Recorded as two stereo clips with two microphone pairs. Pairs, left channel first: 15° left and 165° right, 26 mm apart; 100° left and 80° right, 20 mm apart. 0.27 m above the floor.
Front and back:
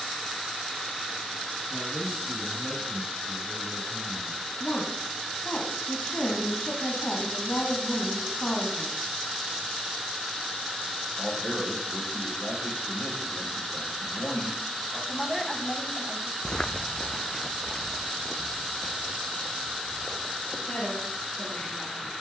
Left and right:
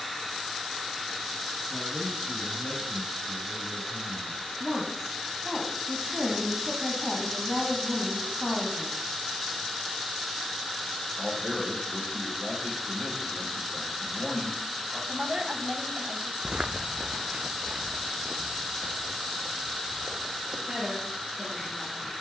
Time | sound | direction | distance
1.7 | a man speaking | 100° left | 6.5 m
4.6 | a woman speaking | 5° left | 2 m
11.2 | a man speaking | 50° left | 8 m
15.1 | a woman speaking | 55° right | 1.5 m
16.4 | footsteps | 35° right | 0.5 m
20.7 | a woman speaking | 10° right | 5.5 m